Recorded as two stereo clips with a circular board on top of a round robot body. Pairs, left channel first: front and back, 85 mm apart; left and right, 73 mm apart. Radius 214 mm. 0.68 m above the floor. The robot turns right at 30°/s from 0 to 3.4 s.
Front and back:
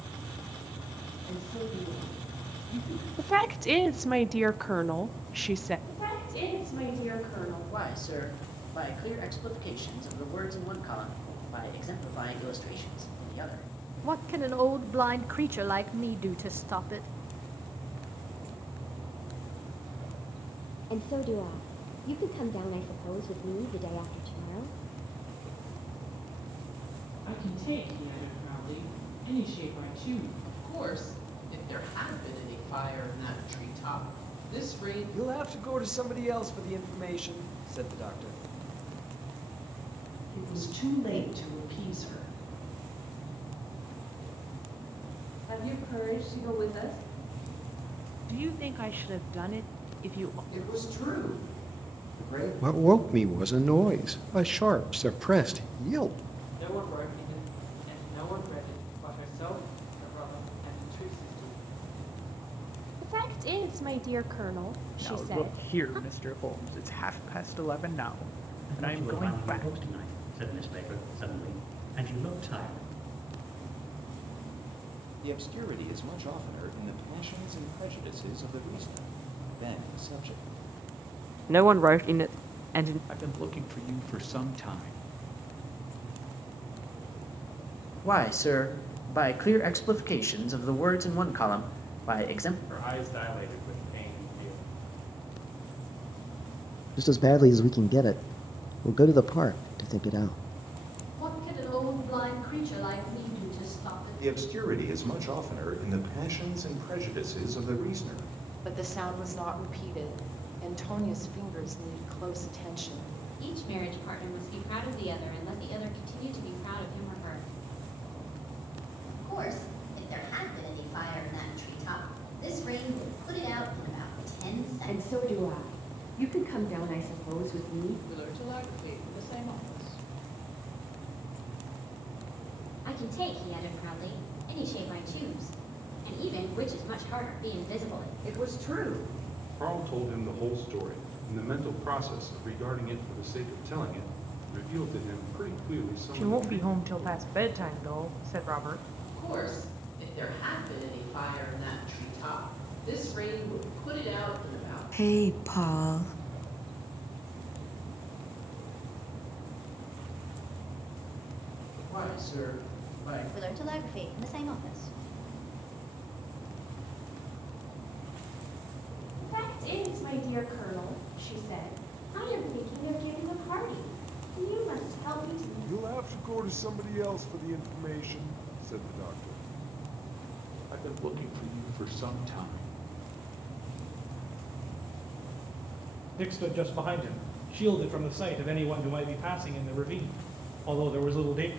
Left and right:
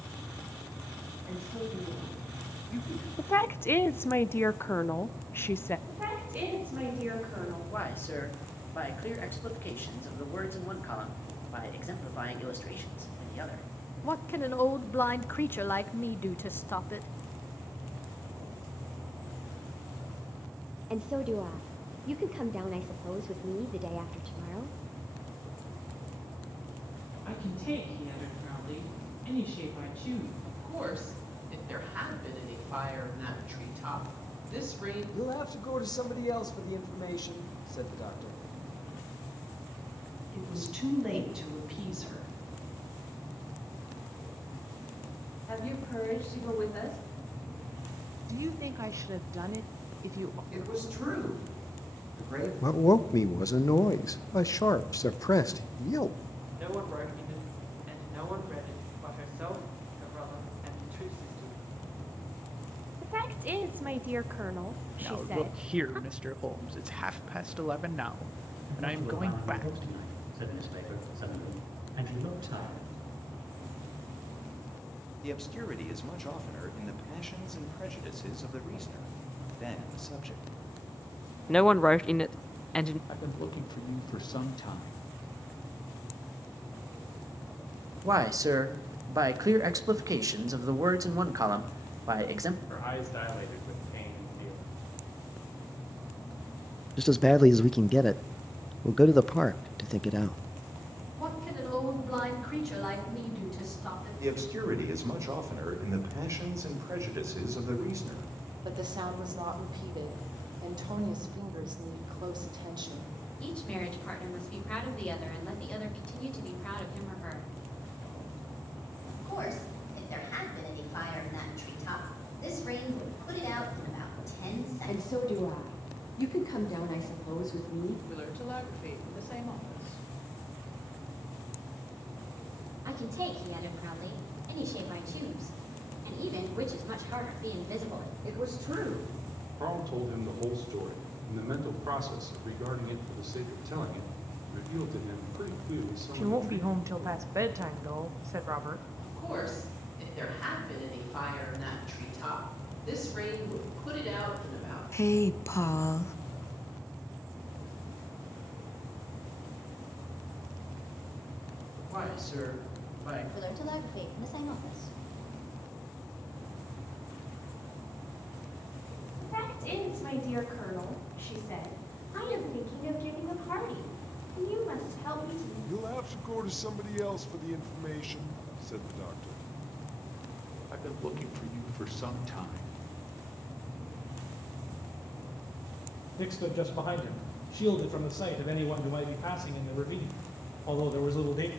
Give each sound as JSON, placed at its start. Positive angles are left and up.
{"t": 1.3, "sound": "a woman speaking", "azimuth_deg": -40, "distance_m": 8.0}
{"t": 3.2, "sound": "a woman speaking", "azimuth_deg": 85, "distance_m": 0.8}
{"t": 5.9, "sound": "a woman speaking", "azimuth_deg": -25, "distance_m": 5.5}
{"t": 7.7, "sound": "a man speaking", "azimuth_deg": 35, "distance_m": 3.0}
{"t": 14.0, "sound": "a woman speaking", "azimuth_deg": 130, "distance_m": 0.8}
{"t": 20.9, "sound": "a woman speaking", "azimuth_deg": -10, "distance_m": 0.9}
{"t": 27.2, "sound": "a woman speaking", "azimuth_deg": 25, "distance_m": 9.0}
{"t": 30.4, "sound": "a woman speaking", "azimuth_deg": -20, "distance_m": 7.5}
{"t": 35.1, "sound": "a man speaking", "azimuth_deg": 100, "distance_m": 1.8}
{"t": 40.3, "sound": "a woman speaking", "azimuth_deg": -10, "distance_m": 7.5}
{"t": 45.5, "sound": "a woman speaking", "azimuth_deg": 25, "distance_m": 7.0}
{"t": 48.3, "sound": "a woman speaking", "azimuth_deg": -120, "distance_m": 1.0}
{"t": 50.5, "sound": "a man speaking", "azimuth_deg": -15, "distance_m": 8.5}
{"t": 52.6, "sound": "a man speaking", "azimuth_deg": 95, "distance_m": 1.0}
{"t": 56.5, "sound": "a woman speaking", "azimuth_deg": -20, "distance_m": 4.0}
{"t": 63.0, "sound": "a woman speaking", "azimuth_deg": -150, "distance_m": 1.2}
{"t": 65.0, "sound": "a man speaking", "azimuth_deg": -25, "distance_m": 0.8}
{"t": 68.7, "sound": "a man speaking", "azimuth_deg": -100, "distance_m": 5.5}
{"t": 75.2, "sound": "a man speaking", "azimuth_deg": 175, "distance_m": 1.7}
{"t": 81.5, "sound": "a woman speaking", "azimuth_deg": 160, "distance_m": 0.6}
{"t": 83.1, "sound": "a man speaking", "azimuth_deg": 90, "distance_m": 1.5}
{"t": 88.0, "sound": "a man speaking", "azimuth_deg": -55, "distance_m": 1.3}
{"t": 92.7, "sound": "a man speaking", "azimuth_deg": 50, "distance_m": 4.0}
{"t": 97.0, "sound": "a man speaking", "azimuth_deg": 10, "distance_m": 0.6}
{"t": 101.2, "sound": "a woman speaking", "azimuth_deg": 5, "distance_m": 8.5}
{"t": 104.2, "sound": "a man speaking", "azimuth_deg": -130, "distance_m": 3.0}
{"t": 108.7, "sound": "a woman speaking", "azimuth_deg": -90, "distance_m": 2.5}
{"t": 113.4, "sound": "a woman speaking", "azimuth_deg": 15, "distance_m": 4.0}
{"t": 119.1, "sound": "a woman speaking", "azimuth_deg": 45, "distance_m": 7.5}
{"t": 124.9, "sound": "a woman speaking", "azimuth_deg": 65, "distance_m": 2.0}
{"t": 128.1, "sound": "a woman speaking", "azimuth_deg": 25, "distance_m": 3.5}
{"t": 132.8, "sound": "a woman speaking", "azimuth_deg": -45, "distance_m": 6.0}
{"t": 138.2, "sound": "a man speaking", "azimuth_deg": -115, "distance_m": 3.0}
{"t": 139.6, "sound": "a man speaking", "azimuth_deg": -115, "distance_m": 3.5}
{"t": 146.1, "sound": "a woman speaking", "azimuth_deg": -125, "distance_m": 1.4}
{"t": 149.0, "sound": "a woman speaking", "azimuth_deg": 5, "distance_m": 8.0}
{"t": 154.9, "sound": "a woman speaking", "azimuth_deg": 50, "distance_m": 1.0}
{"t": 161.9, "sound": "a man speaking", "azimuth_deg": 0, "distance_m": 7.5}
{"t": 163.3, "sound": "a woman speaking", "azimuth_deg": 80, "distance_m": 2.5}
{"t": 169.2, "sound": "a woman speaking", "azimuth_deg": 35, "distance_m": 7.0}
{"t": 175.7, "sound": "a man speaking", "azimuth_deg": -175, "distance_m": 1.2}
{"t": 180.7, "sound": "a man speaking", "azimuth_deg": 180, "distance_m": 2.5}
{"t": 186.2, "sound": "a man speaking", "azimuth_deg": 110, "distance_m": 1.8}